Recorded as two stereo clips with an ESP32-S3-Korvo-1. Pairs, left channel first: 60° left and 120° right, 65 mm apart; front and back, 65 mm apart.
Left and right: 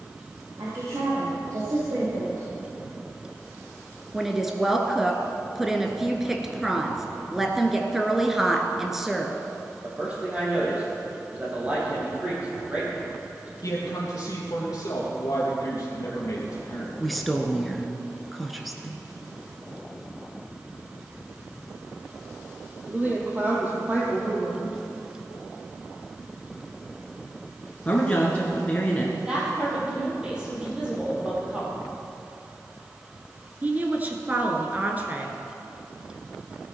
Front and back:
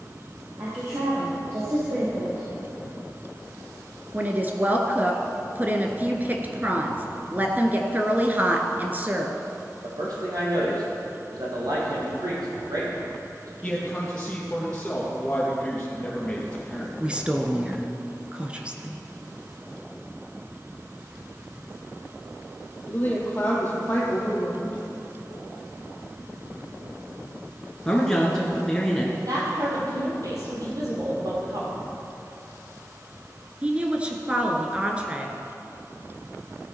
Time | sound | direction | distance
0.6 | a woman speaking | 145° right | 3.5 m
4.1 | a woman speaking | 160° left | 1.3 m
9.8 | a man speaking | 170° left | 4.5 m
13.6 | a man speaking | 75° left | 3 m
17.0 | a woman speaking | 150° left | 1.1 m
22.9 | a woman speaking | 60° right | 3 m
27.9 | a man speaking | 60° left | 1.7 m
29.3 | a woman speaking | 165° left | 3 m
33.6 | a woman speaking | 135° right | 1.4 m